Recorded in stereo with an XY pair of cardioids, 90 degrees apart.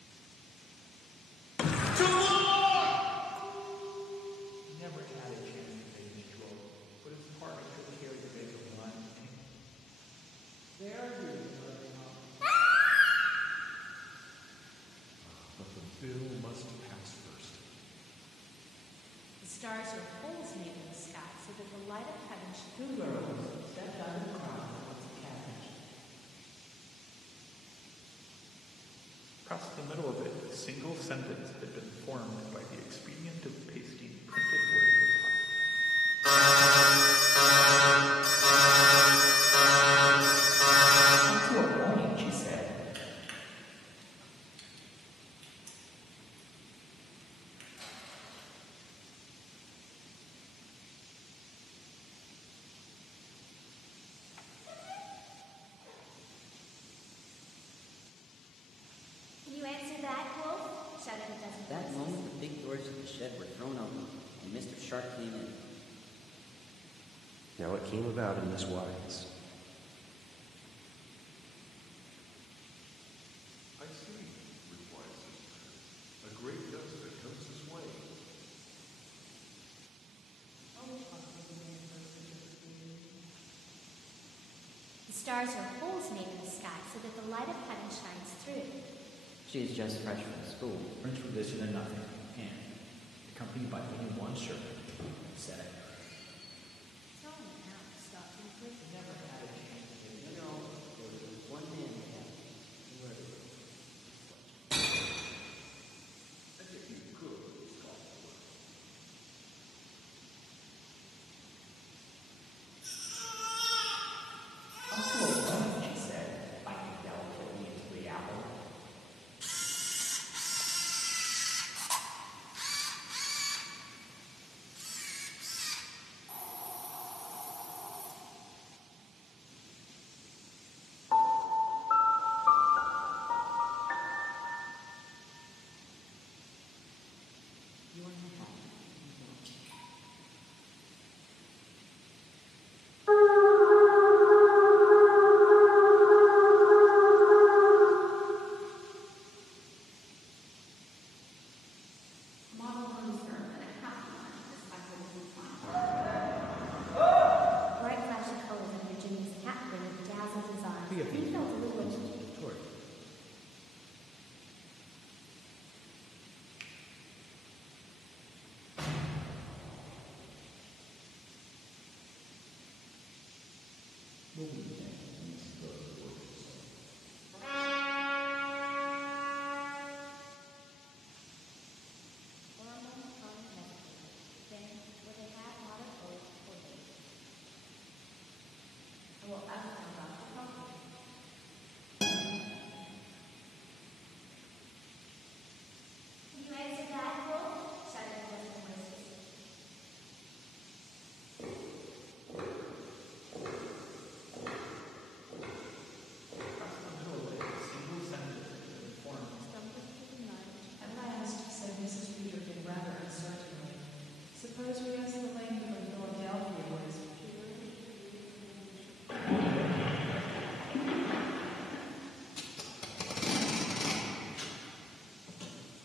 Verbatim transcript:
Stars are holes made in the sky so that the light of heaven should... Two girls stepped out of the crowd towards the cabbage. Across the middle of it, a single sentence had been formed by the expedient of pasting printed words upon. Come to a warning, she said. At that moment, the big doors of the shed were thrown open, and Mister Shark came in. Now it came about in this wise. I see, replied Sister. A great gust that comes this way. The stars are holes made in the sky so that the light of heaven shines through. She is just fresh from school. French religion and nothing, and accompanied by only one servant, said. Tell me now to stop being quick. Never had a chance to get it. No, there was one man who had it. Where is it? As if you could, stop the work. Oh, she said, biting delicately into the apple. Suppose we ask the lady from Philadelphia what is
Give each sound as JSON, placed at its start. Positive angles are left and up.
{"t": 1.6, "sound": "a shout", "azimuth_deg": 65, "distance_m": 0.7}
{"t": 3.4, "sound": "a clink", "azimuth_deg": 10, "distance_m": 0.6}
{"t": 4.7, "sound": "a man speaking", "azimuth_deg": 65, "distance_m": 1.0}
{"t": 9.4, "sound": "a bird", "azimuth_deg": 15, "distance_m": 2.0}
{"t": 10.8, "sound": "a woman speaking", "azimuth_deg": -30, "distance_m": 0.8}
{"t": 12.4, "sound": "a baby crying", "azimuth_deg": 50, "distance_m": 0.7}
{"t": 15.2, "sound": "a man speaking", "azimuth_deg": -5, "distance_m": 0.7}
{"t": 19.4, "sound": "a woman speaking", "azimuth_deg": 25, "distance_m": 1.0}
{"t": 22.8, "sound": "a woman speaking", "azimuth_deg": 50, "distance_m": 2.0}
{"t": 29.5, "sound": "a man speaking", "azimuth_deg": 15, "distance_m": 0.8}
{"t": 34.3, "sound": "a flute", "azimuth_deg": 50, "distance_m": 0.6}
{"t": 36.2, "sound": "an alarm", "azimuth_deg": 50, "distance_m": 2.0}
{"t": 41.3, "sound": "a man speaking", "azimuth_deg": 35, "distance_m": 1.3}
{"t": 43.0, "sound": "crushing", "azimuth_deg": -65, "distance_m": 1.1}
{"t": 47.8, "sound": "crumpling", "azimuth_deg": 35, "distance_m": 2.0}
{"t": 54.4, "sound": "a squeak", "azimuth_deg": 65, "distance_m": 0.5}
{"t": 59.5, "sound": "a woman speaking", "azimuth_deg": -25, "distance_m": 1.0}
{"t": 61.5, "sound": "a man speaking", "azimuth_deg": 40, "distance_m": 0.7}
{"t": 67.6, "sound": "a man speaking", "azimuth_deg": -40, "distance_m": 0.5}
{"t": 73.8, "sound": "a man speaking", "azimuth_deg": 20, "distance_m": 1.1}
{"t": 80.8, "sound": "a woman speaking", "azimuth_deg": 0, "distance_m": 2.5}
{"t": 85.1, "sound": "a woman speaking", "azimuth_deg": -60, "distance_m": 0.7}
{"t": 89.5, "sound": "a man speaking", "azimuth_deg": 30, "distance_m": 0.8}
{"t": 91.0, "sound": "a man speaking", "azimuth_deg": -30, "distance_m": 1.0}
{"t": 94.6, "sound": "a squeak", "azimuth_deg": 40, "distance_m": 2.5}
{"t": 97.2, "sound": "a woman speaking", "azimuth_deg": 20, "distance_m": 1.2}
{"t": 98.8, "sound": "a man speaking", "azimuth_deg": 65, "distance_m": 1.0}
{"t": 100.2, "sound": "a woman speaking", "azimuth_deg": 5, "distance_m": 1.3}
{"t": 104.7, "sound": "breaking glass", "azimuth_deg": -35, "distance_m": 1.3}
{"t": 106.6, "sound": "a man speaking", "azimuth_deg": 55, "distance_m": 0.9}
{"t": 112.8, "sound": "a baby crying", "azimuth_deg": 10, "distance_m": 2.0}
{"t": 114.9, "sound": "a man speaking", "azimuth_deg": 10, "distance_m": 1.8}
{"t": 119.4, "sound": "a camera shutter", "azimuth_deg": 0, "distance_m": 0.5}
{"t": 126.3, "sound": "a hiss", "azimuth_deg": 5, "distance_m": 1.0}
{"t": 131.1, "sound": "a piano", "azimuth_deg": 60, "distance_m": 0.7}
{"t": 137.9, "sound": "a man speaking", "azimuth_deg": 50, "distance_m": 0.8}
{"t": 139.4, "sound": "dripping", "azimuth_deg": 10, "distance_m": 1.7}
{"t": 143.1, "sound": "an alarm", "azimuth_deg": 10, "distance_m": 1.5}
{"t": 152.5, "sound": "a woman speaking", "azimuth_deg": 15, "distance_m": 2.5}
{"t": 155.6, "sound": "a shout", "azimuth_deg": 15, "distance_m": 1.5}
{"t": 157.7, "sound": "a woman speaking", "azimuth_deg": -70, "distance_m": 0.9}
{"t": 160.9, "sound": "a man speaking", "azimuth_deg": -20, "distance_m": 0.7}
{"t": 166.6, "sound": "a finger snap", "azimuth_deg": -60, "distance_m": 0.6}
{"t": 168.8, "sound": "an explosion", "azimuth_deg": -30, "distance_m": 1.3}
{"t": 174.3, "sound": "a man speaking", "azimuth_deg": -50, "distance_m": 1.2}
{"t": 177.3, "sound": "a trumpet", "azimuth_deg": 15, "distance_m": 2.5}
{"t": 182.6, "sound": "a woman speaking", "azimuth_deg": 50, "distance_m": 0.6}
{"t": 189.2, "sound": "a woman speaking", "azimuth_deg": -50, "distance_m": 1.6}
{"t": 192.0, "sound": "a guitar", "azimuth_deg": 5, "distance_m": 1.2}
{"t": 196.3, "sound": "a woman speaking", "azimuth_deg": -15, "distance_m": 2.5}
{"t": 201.4, "sound": "tapping", "azimuth_deg": -60, "distance_m": 1.9}
{"t": 206.6, "sound": "a man speaking", "azimuth_deg": 35, "distance_m": 2.0}
{"t": 209.4, "sound": "a woman speaking", "azimuth_deg": 55, "distance_m": 0.7}
{"t": 210.8, "sound": "a woman speaking", "azimuth_deg": -15, "distance_m": 1.9}
{"t": 217.2, "sound": "a woman speaking", "azimuth_deg": 20, "distance_m": 2.0}
{"t": 219.1, "sound": "a splash", "azimuth_deg": 50, "distance_m": 1.1}
{"t": 222.4, "sound": "tape being pulled", "azimuth_deg": 45, "distance_m": 1.0}